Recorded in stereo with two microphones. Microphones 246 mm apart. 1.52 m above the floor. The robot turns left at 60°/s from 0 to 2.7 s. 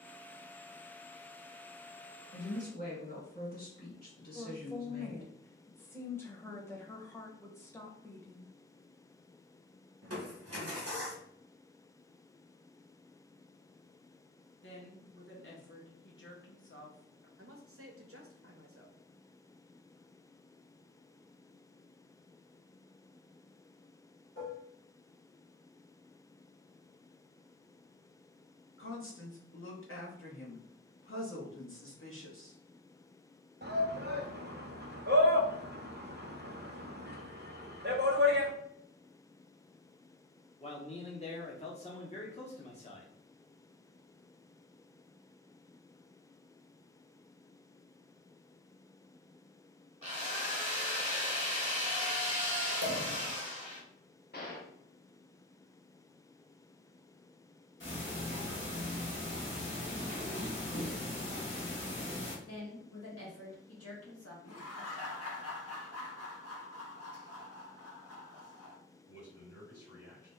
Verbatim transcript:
And in this way, without further speech, the decision was made. It seemed to her that her heart would stop beating. Then, with an effort, he jerked himself. I must say it to justify myself. Constance looked after him, puzzled and suspicious. Oh! While kneeling there, I felt someone very close to my side. Then, with an effort, he jerked himself. Was it a nervous reaction?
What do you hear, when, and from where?
2.3 s a woman speaking: 60° left (ahead or behind), 1.7 m; by 5.3 s 40° left (ahead or behind), 1.7 m
4.3 s a woman speaking: 10° left (ahead or behind), 0.9 m
10.0 s crushing: 70° right (ahead or behind), 0.9 m
14.6 s a woman speaking: 55° left (ahead or behind), 1.0 m
17.4 s a man speaking: 65° right (ahead or behind), 0.7 m
24.4 s dishes clattering: 55° left (ahead or behind), 1.2 m
28.8 s a woman speaking: 60° left (ahead or behind), 1.0 m
33.6 s a shout: 45° right (ahead or behind), 0.7 m
40.6 s a man speaking: 25° left (ahead or behind), 0.7 m
50.0 s a drill: 30° right (ahead or behind), 1.0 m
52.8 s a pop: 90° right, 0.7 m
54.3 s a gunshot: 40° left (ahead or behind), 0.7 m
57.8 s ticking: 50° left (ahead or behind), 1.1 m
62.5 s a woman speaking: 85° left, 1.5 m
64.4 s laughter: 80° left, 1.0 m
69.1 s a man speaking: 80° left, 1.5 m